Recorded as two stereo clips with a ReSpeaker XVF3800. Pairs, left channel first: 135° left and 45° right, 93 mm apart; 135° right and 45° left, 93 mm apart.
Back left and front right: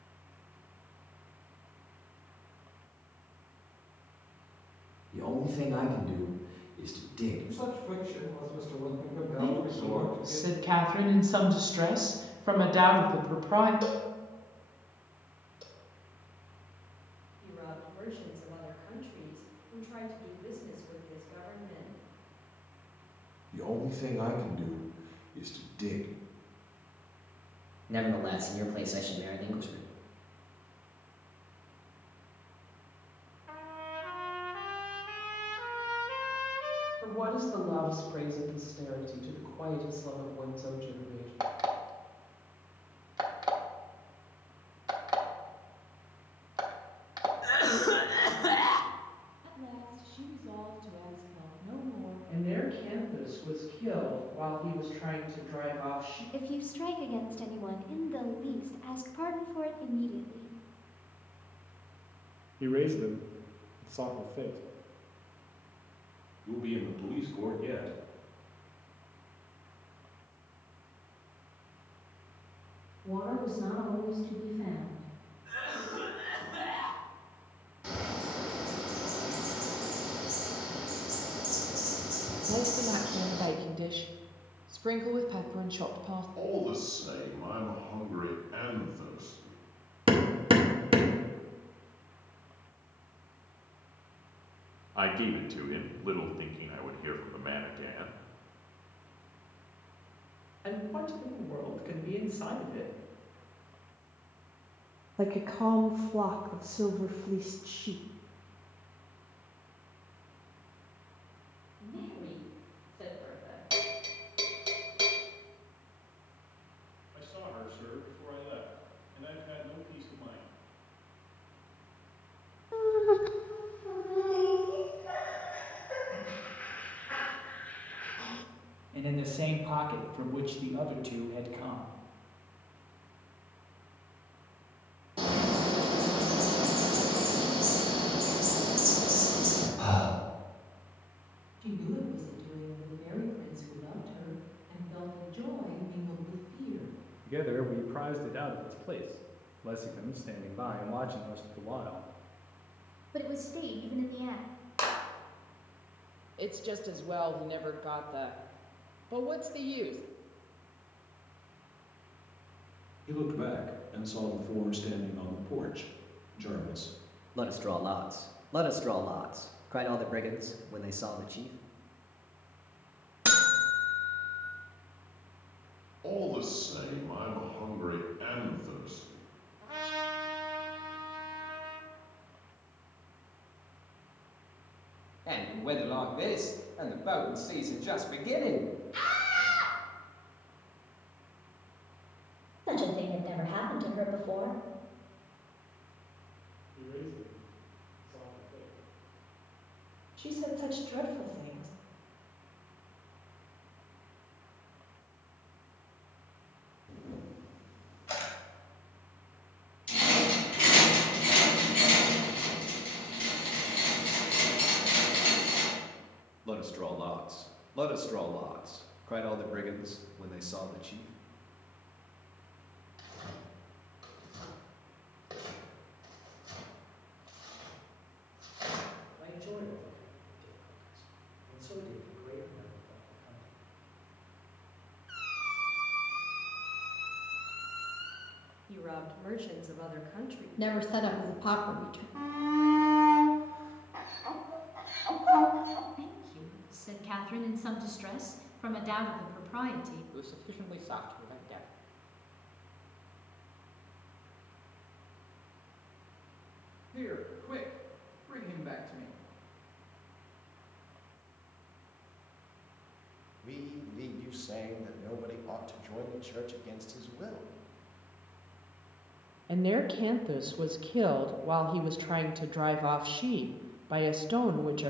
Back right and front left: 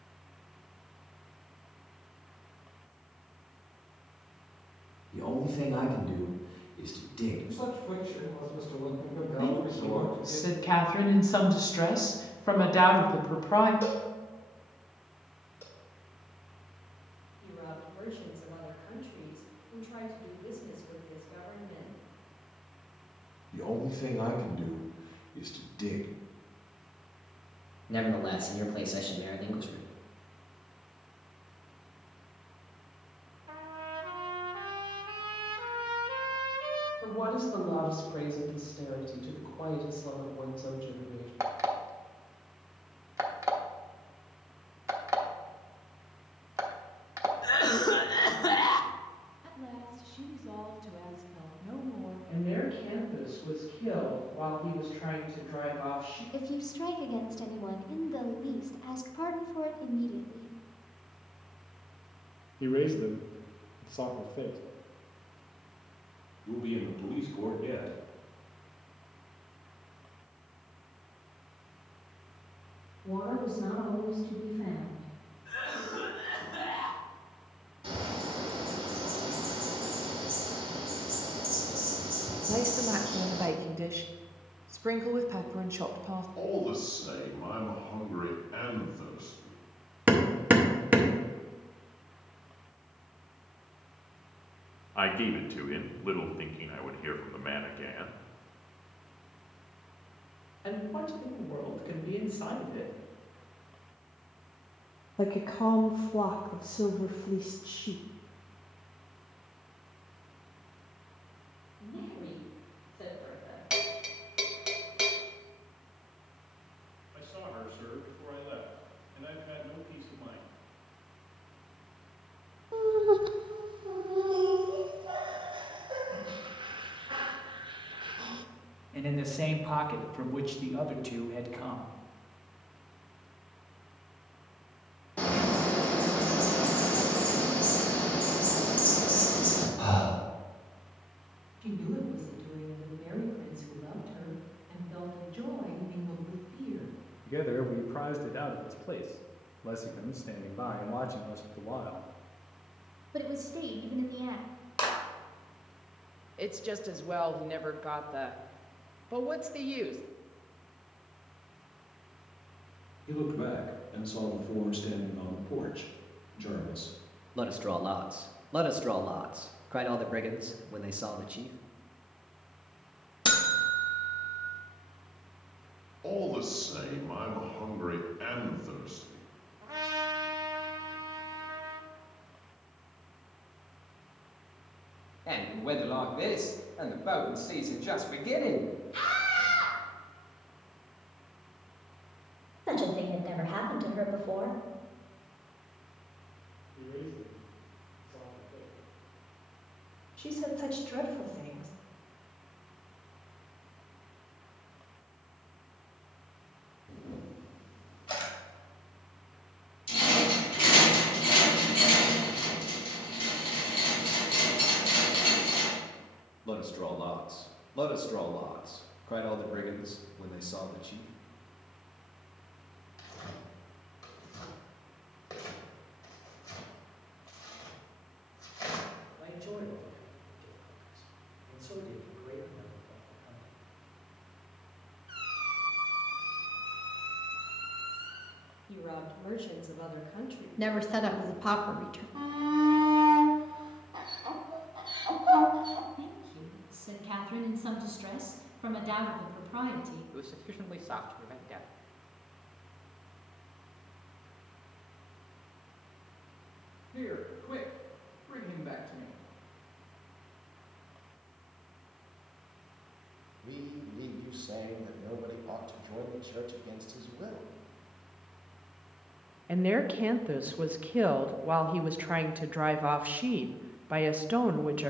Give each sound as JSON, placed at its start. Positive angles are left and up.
{"t": 5.1, "sound": "a man speaking", "azimuth_deg": -125, "distance_m": 3.0}
{"t": 7.5, "sound": "a man speaking", "azimuth_deg": -160, "distance_m": 3.5}
{"t": 9.4, "sound": "a woman speaking", "azimuth_deg": -90, "distance_m": 1.3}
{"t": 13.8, "sound": "a cowbell", "azimuth_deg": -70, "distance_m": 2.0}
{"t": 17.4, "sound": "a woman speaking", "azimuth_deg": -150, "distance_m": 3.5}
{"t": 23.5, "sound": "a man speaking", "azimuth_deg": -105, "distance_m": 1.4}
{"t": 27.9, "sound": "a man speaking", "azimuth_deg": -110, "distance_m": 1.8}
{"t": 33.5, "sound": "a trumpet", "azimuth_deg": 30, "distance_m": 1.1}
{"t": 37.0, "sound": "a woman speaking", "azimuth_deg": -155, "distance_m": 3.0}
{"t": 41.4, "sound": "an alarm clock", "azimuth_deg": -10, "distance_m": 0.9}
{"t": 47.4, "sound": "a cough", "azimuth_deg": -175, "distance_m": 0.7}
{"t": 49.4, "sound": "a woman speaking", "azimuth_deg": -40, "distance_m": 1.5}
{"t": 52.3, "sound": "a woman speaking", "azimuth_deg": -130, "distance_m": 2.5}
{"t": 56.3, "sound": "a woman speaking", "azimuth_deg": -160, "distance_m": 0.9}
{"t": 62.6, "sound": "a man speaking", "azimuth_deg": -105, "distance_m": 0.9}
{"t": 66.5, "sound": "a man speaking", "azimuth_deg": -135, "distance_m": 1.6}
{"t": 73.0, "sound": "a woman speaking", "azimuth_deg": -140, "distance_m": 3.5}
{"t": 75.5, "sound": "a cough", "azimuth_deg": -120, "distance_m": 3.0}
{"t": 77.8, "sound": "a bird", "azimuth_deg": 30, "distance_m": 2.0}
{"t": 82.5, "sound": "a woman speaking", "azimuth_deg": -15, "distance_m": 0.8}
{"t": 86.4, "sound": "a man speaking", "azimuth_deg": -95, "distance_m": 1.9}
{"t": 90.1, "sound": "hammering", "azimuth_deg": -25, "distance_m": 1.0}
{"t": 95.0, "sound": "a man speaking", "azimuth_deg": -70, "distance_m": 0.9}
{"t": 100.6, "sound": "a woman speaking", "azimuth_deg": -150, "distance_m": 2.0}
{"t": 105.2, "sound": "a woman speaking", "azimuth_deg": -105, "distance_m": 0.6}
{"t": 111.8, "sound": "a woman speaking", "azimuth_deg": -150, "distance_m": 2.0}
{"t": 113.7, "sound": "a bell", "azimuth_deg": -35, "distance_m": 1.3}
{"t": 117.1, "sound": "a man speaking", "azimuth_deg": -20, "distance_m": 2.5}
{"t": 122.7, "sound": "laughter", "azimuth_deg": 60, "distance_m": 0.5}
{"t": 128.9, "sound": "a man speaking", "azimuth_deg": -45, "distance_m": 1.3}
{"t": 135.2, "sound": "a bird", "azimuth_deg": -60, "distance_m": 1.4}
{"t": 139.8, "sound": "breathing", "azimuth_deg": -150, "distance_m": 2.0}
{"t": 141.6, "sound": "a woman speaking", "azimuth_deg": -25, "distance_m": 2.5}
{"t": 147.3, "sound": "a man speaking", "azimuth_deg": -100, "distance_m": 0.7}
{"t": 153.1, "sound": "a woman speaking", "azimuth_deg": 0, "distance_m": 1.1}
{"t": 154.8, "sound": "a clap", "azimuth_deg": -165, "distance_m": 1.7}
{"t": 156.4, "sound": "a woman speaking", "azimuth_deg": -35, "distance_m": 0.6}
{"t": 163.1, "sound": "a man speaking", "azimuth_deg": -135, "distance_m": 2.0}
{"t": 167.3, "sound": "a man speaking", "azimuth_deg": -20, "distance_m": 0.6}
{"t": 173.2, "sound": "a buzzer", "azimuth_deg": -115, "distance_m": 1.0}
{"t": 176.0, "sound": "a man speaking", "azimuth_deg": -40, "distance_m": 1.6}
{"t": 179.6, "sound": "a trumpet", "azimuth_deg": -5, "distance_m": 0.9}
{"t": 185.3, "sound": "a man speaking", "azimuth_deg": 180, "distance_m": 1.4}
{"t": 188.9, "sound": "a scream", "azimuth_deg": -145, "distance_m": 3.5}
{"t": 192.7, "sound": "a woman speaking", "azimuth_deg": -40, "distance_m": 2.5}
{"t": 196.8, "sound": "a man speaking", "azimuth_deg": -150, "distance_m": 3.0}
{"t": 200.2, "sound": "a woman speaking", "azimuth_deg": -55, "distance_m": 2.0}
{"t": 206.9, "sound": "a camera shutter", "azimuth_deg": -165, "distance_m": 1.8}
{"t": 209.9, "sound": "a rattle", "azimuth_deg": -150, "distance_m": 3.0}
{"t": 216.4, "sound": "a man speaking", "azimuth_deg": -125, "distance_m": 1.1}
{"t": 223.0, "sound": "tearing paper", "azimuth_deg": -90, "distance_m": 2.0}
{"t": 229.2, "sound": "a man speaking", "azimuth_deg": -5, "distance_m": 2.0}
{"t": 235.1, "sound": "a squeak", "azimuth_deg": 45, "distance_m": 1.2}
{"t": 238.7, "sound": "a woman speaking", "azimuth_deg": -125, "distance_m": 1.3}
{"t": 240.6, "sound": "a woman speaking", "azimuth_deg": 140, "distance_m": 0.7}
{"t": 242.2, "sound": "a shout", "azimuth_deg": 15, "distance_m": 1.2}
{"t": 246.0, "sound": "a woman speaking", "azimuth_deg": 40, "distance_m": 1.6}
{"t": 250.1, "sound": "a man speaking", "azimuth_deg": -35, "distance_m": 0.9}
{"t": 256.9, "sound": "a man speaking", "azimuth_deg": -130, "distance_m": 3.0}
{"t": 263.4, "sound": "a man speaking", "azimuth_deg": 45, "distance_m": 1.2}
{"t": 269.5, "sound": "a woman speaking", "azimuth_deg": -25, "distance_m": 0.5}